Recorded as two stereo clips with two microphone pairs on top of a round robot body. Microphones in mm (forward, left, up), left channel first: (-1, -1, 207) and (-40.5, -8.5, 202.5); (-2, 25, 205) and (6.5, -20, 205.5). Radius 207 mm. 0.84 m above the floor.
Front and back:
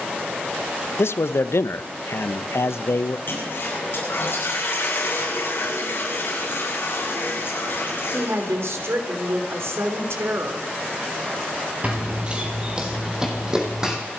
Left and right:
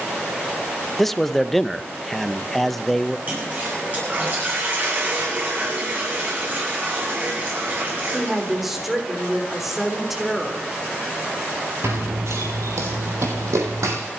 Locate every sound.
1.0 s a man speaking: 15° left, 0.9 m
3.3 s a toilet flushing: 25° right, 8.5 m
8.1 s a woman speaking: 165° right, 3.5 m
11.8 s running footsteps: 110° right, 1.1 m; by 14.0 s 95° right, 2.5 m